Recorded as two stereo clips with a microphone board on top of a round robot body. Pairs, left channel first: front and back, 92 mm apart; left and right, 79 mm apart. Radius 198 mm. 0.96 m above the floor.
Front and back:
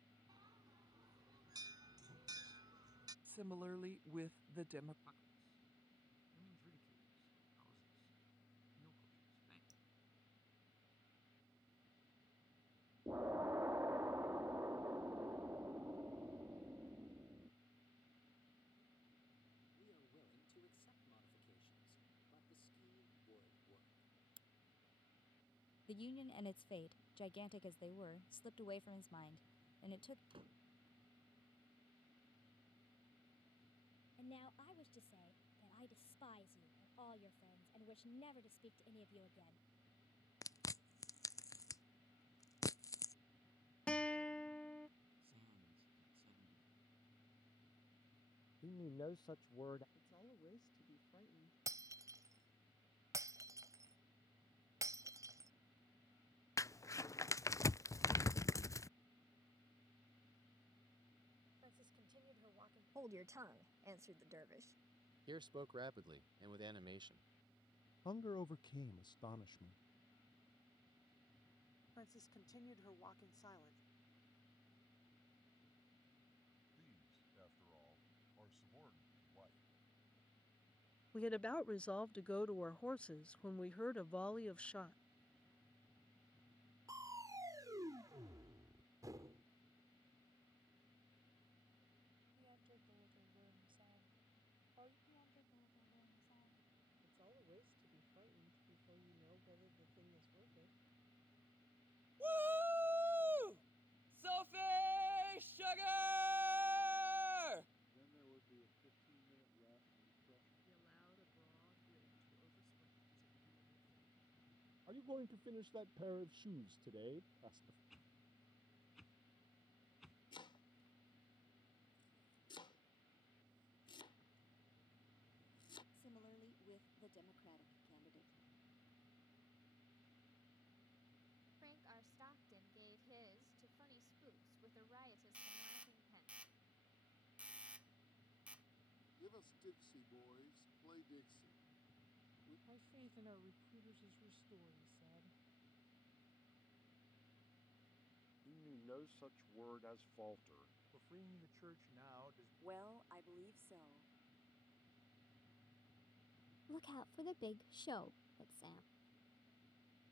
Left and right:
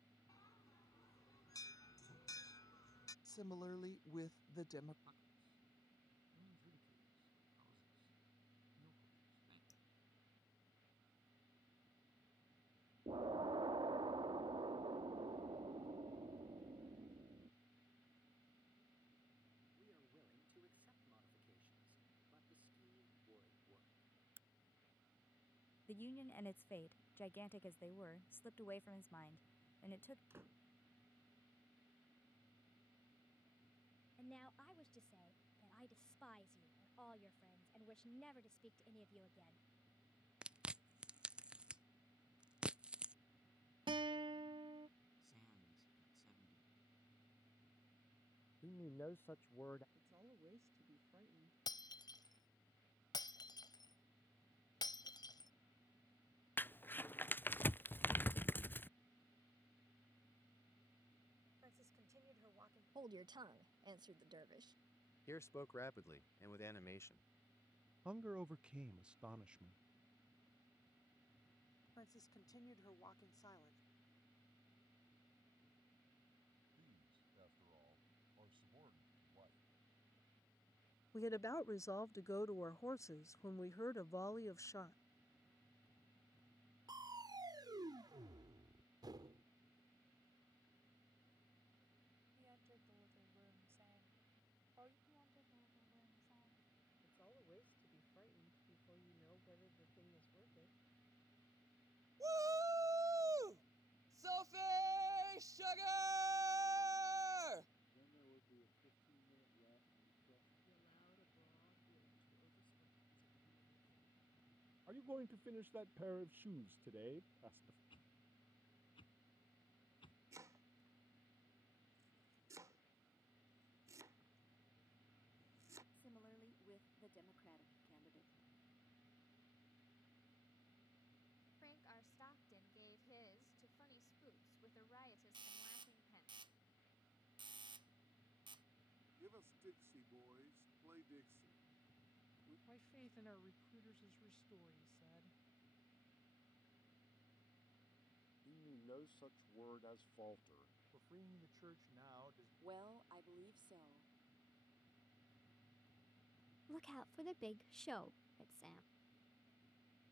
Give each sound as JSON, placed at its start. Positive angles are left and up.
{"t": 0.3, "sound": "a bell", "azimuth_deg": 135}
{"t": 3.2, "sound": "a woman speaking", "azimuth_deg": 110}
{"t": 5.0, "sound": "a man speaking", "azimuth_deg": -85}
{"t": 9.7, "sound": "dripping", "azimuth_deg": 135}
{"t": 13.1, "sound": "an explosion", "azimuth_deg": -115}
{"t": 19.7, "sound": "a man speaking", "azimuth_deg": -20}
{"t": 24.4, "sound": "a crack", "azimuth_deg": -155}
{"t": 25.9, "sound": "a woman speaking", "azimuth_deg": 25}
{"t": 30.3, "sound": "a door slam", "azimuth_deg": -155}
{"t": 34.2, "sound": "a woman speaking", "azimuth_deg": 5}
{"t": 40.4, "sound": "chewing", "azimuth_deg": -20}
{"t": 43.9, "sound": "a guitar", "azimuth_deg": -80}
{"t": 45.2, "sound": "a man speaking", "azimuth_deg": 180}
{"t": 48.6, "sound": "a man speaking", "azimuth_deg": 30}
{"t": 50.0, "sound": "a woman speaking", "azimuth_deg": -40}
{"t": 51.7, "sound": "breaking glass", "azimuth_deg": 125}
{"t": 56.6, "sound": "crumpling", "azimuth_deg": 35}
{"t": 61.6, "sound": "a woman speaking", "azimuth_deg": -145}
{"t": 63.0, "sound": "a woman speaking", "azimuth_deg": -120}
{"t": 65.3, "sound": "a man speaking", "azimuth_deg": 145}
{"t": 68.0, "sound": "a man speaking", "azimuth_deg": -15}
{"t": 72.0, "sound": "a woman speaking", "azimuth_deg": 50}
{"t": 76.8, "sound": "a man speaking", "azimuth_deg": -95}
{"t": 81.1, "sound": "a woman speaking", "azimuth_deg": 70}
{"t": 86.9, "sound": "crushing", "azimuth_deg": -125}
{"t": 92.4, "sound": "a woman speaking", "azimuth_deg": -150}
{"t": 95.1, "sound": "a woman speaking", "azimuth_deg": 5}
{"t": 97.0, "sound": "a woman speaking", "azimuth_deg": 160}
{"t": 102.2, "sound": "a shout", "azimuth_deg": -120}
{"t": 107.9, "sound": "a man speaking", "azimuth_deg": 80}
{"t": 110.6, "sound": "a woman speaking", "azimuth_deg": 85}
{"t": 114.9, "sound": "a man speaking", "azimuth_deg": -155}
{"t": 117.9, "sound": "a whoosh", "azimuth_deg": 90}
{"t": 120.3, "sound": "chopping", "azimuth_deg": -40}
{"t": 125.9, "sound": "a woman speaking", "azimuth_deg": 20}
{"t": 131.6, "sound": "a woman speaking", "azimuth_deg": 130}
{"t": 135.3, "sound": "a doorbell", "azimuth_deg": -105}
{"t": 139.2, "sound": "a man speaking", "azimuth_deg": -30}
{"t": 142.7, "sound": "a woman speaking", "azimuth_deg": 170}
{"t": 148.4, "sound": "a man speaking", "azimuth_deg": 80}
{"t": 150.9, "sound": "a man speaking", "azimuth_deg": -125}
{"t": 152.6, "sound": "a woman speaking", "azimuth_deg": -115}
{"t": 156.7, "sound": "a woman speaking", "azimuth_deg": 5}